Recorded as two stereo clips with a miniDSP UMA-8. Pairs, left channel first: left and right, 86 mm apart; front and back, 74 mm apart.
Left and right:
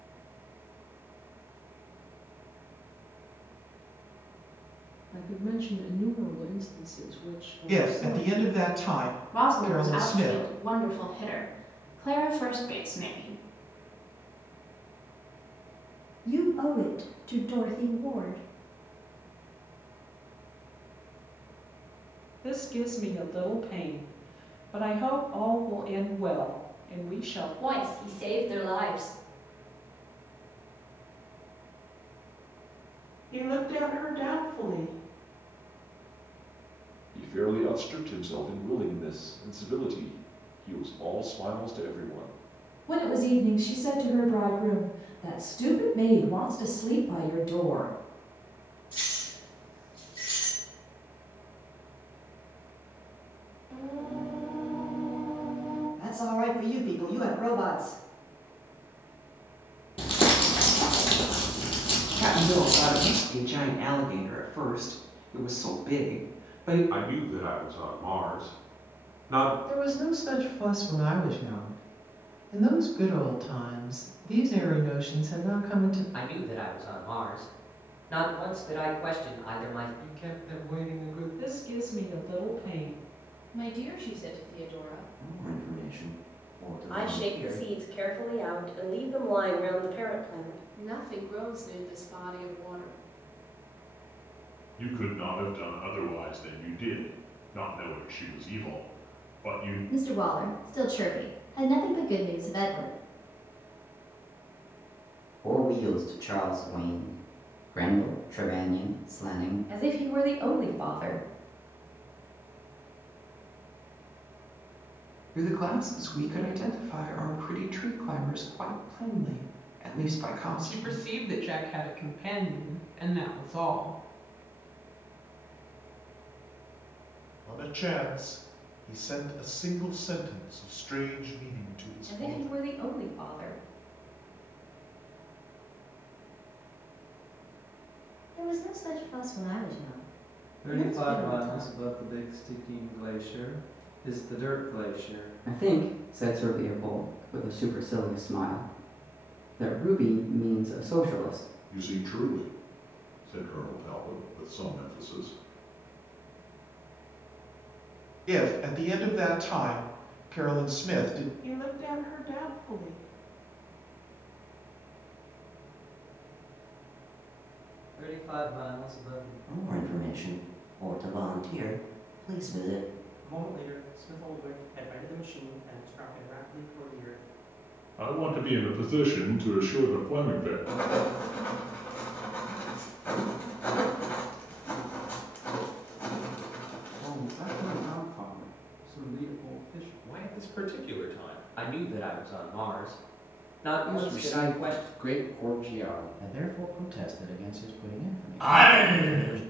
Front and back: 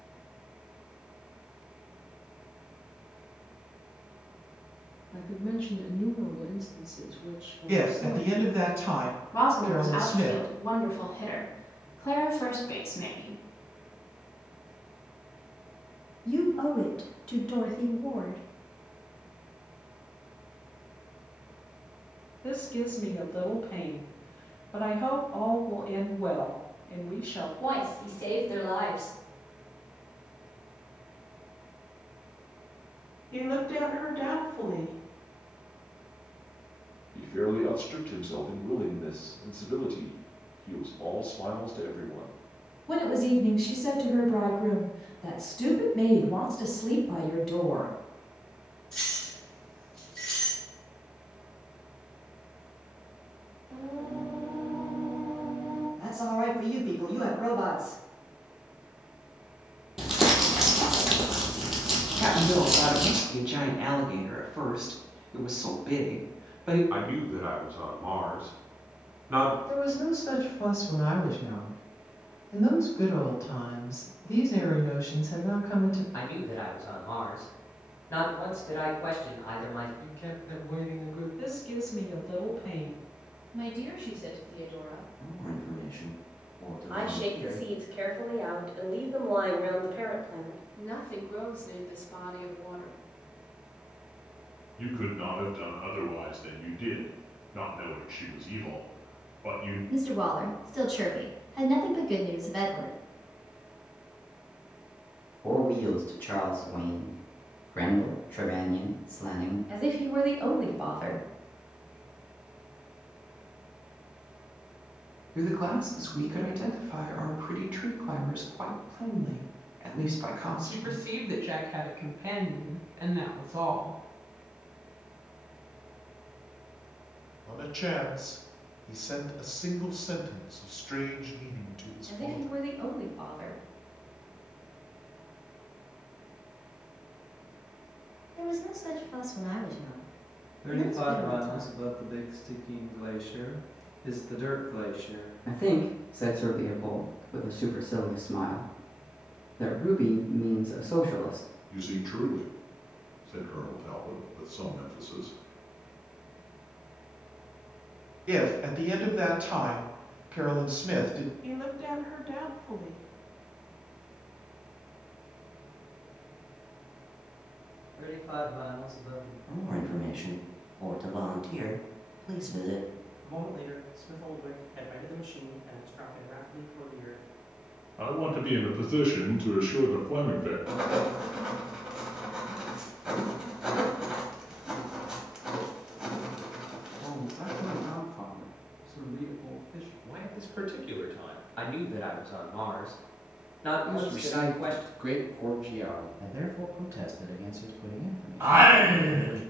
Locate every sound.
5.1 s a woman speaking: 65° left, 1.6 m; by 8.4 s 120° right, 1.5 m
7.7 s a man speaking: 175° left, 1.5 m
9.3 s a woman speaking: 35° left, 1.9 m
16.2 s a woman speaking: 70° left, 1.7 m
22.4 s a woman speaking: 15° left, 1.2 m
27.6 s a woman speaking: 30° right, 1.6 m
33.3 s a woman speaking: 60° left, 2.0 m
37.1 s a man speaking: 20° right, 0.9 m
42.9 s a woman speaking: 85° left, 1.7 m
48.9 s keys jangling: 80° left, 1.9 m
53.7 s singing: 135° right, 1.0 m
56.0 s a man speaking: 105° left, 1.2 m
60.0 s crumpling: 95° left, 1.1 m
62.2 s a woman speaking: 110° right, 1.3 m
66.9 s a man speaking: 120° right, 1.6 m
69.7 s a woman speaking: 10° right, 1.5 m
76.1 s a man speaking: 25° left, 1.5 m
80.0 s a woman speaking: 15° left, 1.6 m
81.4 s a woman speaking: 80° right, 1.8 m
83.5 s a woman speaking: 115° left, 1.5 m
85.2 s a man speaking: 55° right, 1.5 m
86.9 s a woman speaking: 145° left, 1.1 m
90.8 s a woman speaking: 5° right, 1.2 m
94.8 s a man speaking: 120° left, 1.1 m
99.9 s a woman speaking: 95° left, 1.4 m
105.4 s a man speaking: 60° left, 1.9 m
109.7 s a woman speaking: 115° right, 1.0 m
115.3 s a woman speaking: 145° right, 1.0 m
120.6 s a woman speaking: 170° right, 1.1 m
127.5 s a man speaking: 80° left, 0.9 m
132.1 s a woman speaking: 110° left, 1.4 m
138.4 s a woman speaking: 95° left, 2.0 m
140.6 s a man speaking: 85° left, 1.8 m
145.4 s a man speaking: 45° right, 1.1 m
151.7 s a man speaking: 95° left, 1.9 m
158.3 s a man speaking: 150° right, 0.9 m
161.4 s a woman speaking: 90° left, 1.2 m
168.0 s a man speaking: 30° right, 1.6 m
169.5 s a man speaking: 100° right, 1.2 m
173.2 s a man speaking: 105° right, 1.1 m
178.0 s a man speaking: 125° right, 1.4 m
180.7 s writing: 115° left, 0.8 m
187.0 s a man speaking: 90° right, 1.4 m
190.0 s a man speaking: 120° left, 1.2 m
191.6 s a man speaking: 55° left, 1.2 m
193.8 s a man speaking: 105° left, 1.7 m
196.2 s a man speaking: 160° right, 1.2 m
198.4 s singing: straight behind, 0.8 m